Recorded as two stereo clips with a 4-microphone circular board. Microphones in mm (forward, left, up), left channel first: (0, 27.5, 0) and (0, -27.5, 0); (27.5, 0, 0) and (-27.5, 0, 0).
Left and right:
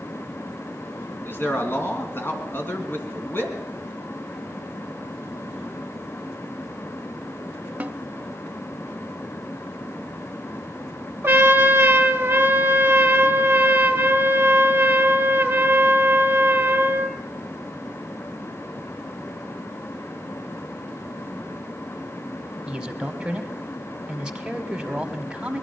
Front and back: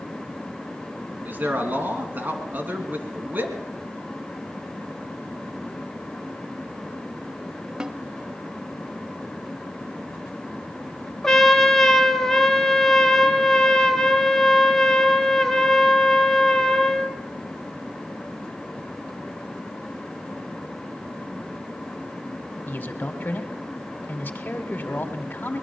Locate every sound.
1.2 s a man speaking: 130° left, 2.5 m
7.8 s a snare drum: 120° right, 0.5 m
11.2 s a trumpet: 75° right, 1.0 m
22.7 s a man speaking: 20° right, 1.5 m